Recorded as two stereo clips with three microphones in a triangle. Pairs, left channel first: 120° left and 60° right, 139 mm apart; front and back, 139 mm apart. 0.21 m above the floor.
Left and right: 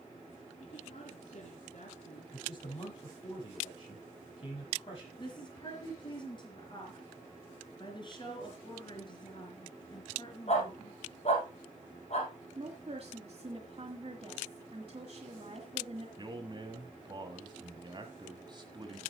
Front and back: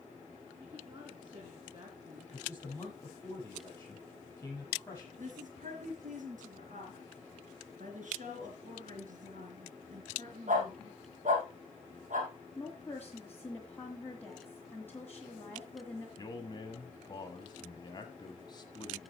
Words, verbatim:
It's just a month before the election. King of Prussia. This is partly pleasing to the eye by the show of order and design, and partly no person was seen upon her desk until she arrived within a... The old man paused in the act of splitting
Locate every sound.
0.6 s a woman speaking: 125° left, 2 m
2.3 s a man speaking: 70° left, 7 m
5.2 s a woman speaking: 170° left, 3.5 m
10.5 s a dog barking: 160° left, 2.5 m
12.6 s a woman speaking: 70° right, 1.7 m
16.2 s a man speaking: 30° right, 1.3 m